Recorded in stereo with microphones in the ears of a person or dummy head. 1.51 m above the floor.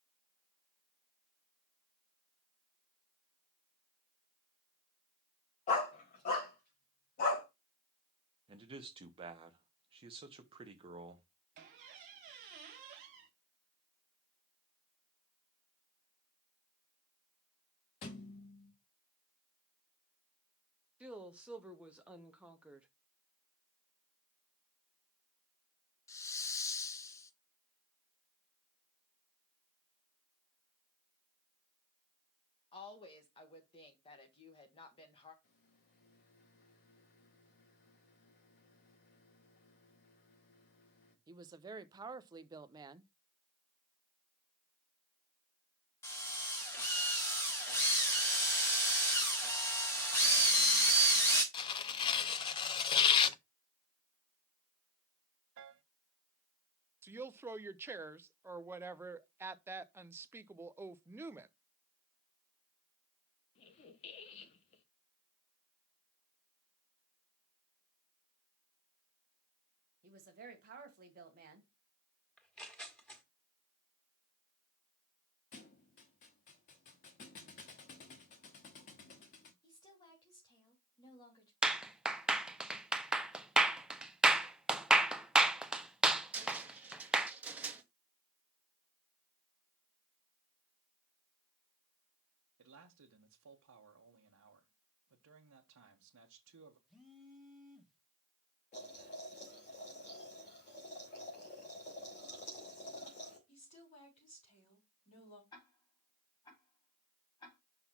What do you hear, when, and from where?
5.7 s a dog barking: 35° left (ahead or behind), 2.0 m; by 7.4 s 50° left (ahead or behind), 3 m
8.5 s a man speaking: 25° right (ahead or behind), 1.1 m
11.6 s a squeak: 30° right (ahead or behind), 1.1 m
18.0 s a thud: 30° left (ahead or behind), 0.8 m
21.0 s a woman speaking: 5° right (ahead or behind), 1.1 m
26.1 s a hiss: 15° left (ahead or behind), 0.6 m
32.7 s a woman speaking: 30° left (ahead or behind), 1.5 m
35.4 s a microwave: 55° left (ahead or behind), 1.4 m
41.3 s a woman speaking: 20° right (ahead or behind), 0.6 m
46.0 s a drill: 15° left (ahead or behind), 0.9 m
51.5 s tearing paper: 30° left (ahead or behind), 0.5 m
55.6 s a piano: 70° right (ahead or behind), 0.5 m
57.0 s a woman speaking: 10° right (ahead or behind), 0.5 m
63.5 s a squeak: 35° left (ahead or behind), 0.7 m
70.0 s a woman speaking: 45° right (ahead or behind), 1.6 m
72.4 s tearing paper: 5° left (ahead or behind), 1.9 m
75.5 s a thud: 35° left (ahead or behind), 1.1 m
79.6 s a woman speaking: 20° left (ahead or behind), 2.5 m
81.6 s a clap: 5° right (ahead or behind), 0.6 m
86.3 s a cupboard door: 10° right (ahead or behind), 1.0 m
92.6 s a man speaking: 85° right, 1.1 m
96.9 s a phone buzzing: centre (ahead or behind), 1.4 m
98.7 s boiling: 40° left (ahead or behind), 2.5 m
103.5 s a woman speaking: 35° left (ahead or behind), 4 m
105.5 s ticking: 25° left (ahead or behind), 3 m